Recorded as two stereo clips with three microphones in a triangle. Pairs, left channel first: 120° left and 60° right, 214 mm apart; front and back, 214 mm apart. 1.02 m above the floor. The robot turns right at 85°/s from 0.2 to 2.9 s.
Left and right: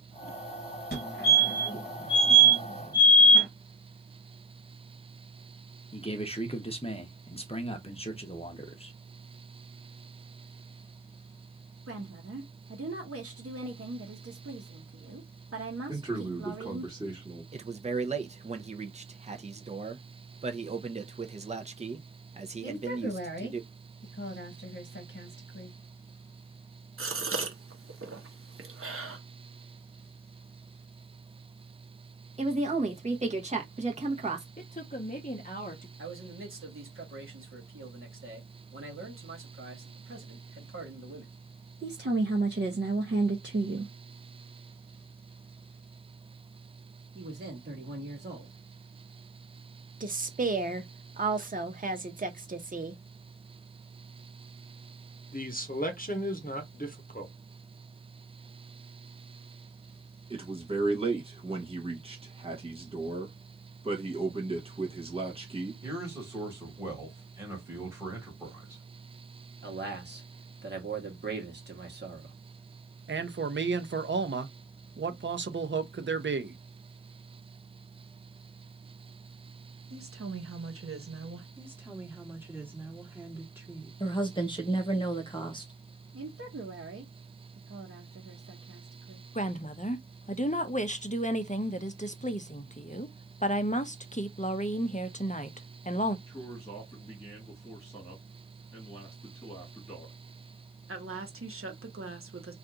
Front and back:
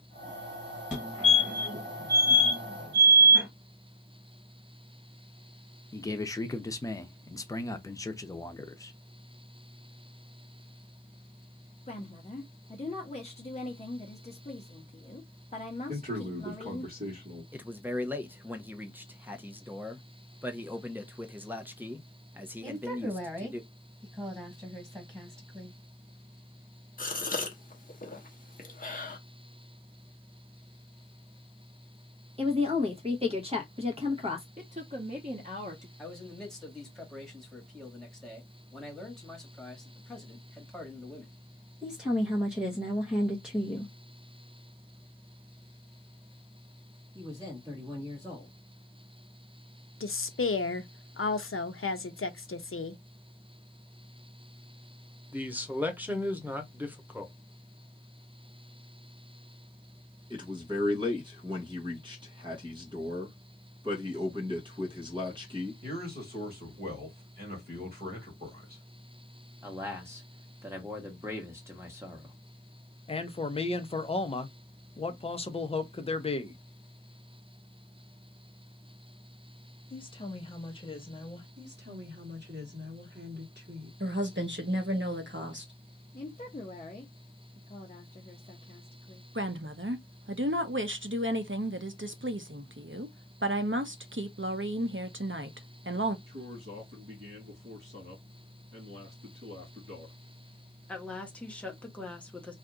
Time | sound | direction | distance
0.9 | a fire alarm | 95° left | 2.5 m
5.9 | a man speaking | 70° left | 0.5 m
11.9 | a woman speaking | 60° right | 0.8 m
15.9 | a man speaking | 135° right | 1.5 m
17.5 | a man speaking | 105° right | 0.5 m
22.6 | a woman speaking | 105° left | 1.2 m
27.0 | a gasp | 50° right | 0.8 m
32.4 | a woman speaking | 120° right | 1.1 m
34.6 | a woman speaking | 145° left | 0.7 m
36.0 | a man speaking | 90° right | 1.5 m
41.8 | a woman speaking | 95° right | 0.8 m
47.1 | a man speaking | 110° right | 1.3 m
50.0 | a woman speaking | 10° right | 0.6 m
55.3 | a man speaking | 100° left | 0.9 m
60.3 | a man speaking | 120° right | 1.2 m
65.8 | a man speaking | 140° right | 1.7 m
69.6 | a man speaking | 100° right | 1.3 m
73.1 | a man speaking | 55° right | 0.5 m
79.9 | a woman speaking | 65° right | 1.2 m
81.6 | a woman speaking | 140° right | 1.4 m
84.0 | a woman speaking | 175° right | 1.2 m
86.1 | a woman speaking | 60° right | 0.8 m
89.3 | a woman speaking | 175° left | 0.5 m
96.3 | a man speaking | 165° right | 1.5 m
100.9 | a woman speaking | 85° right | 1.0 m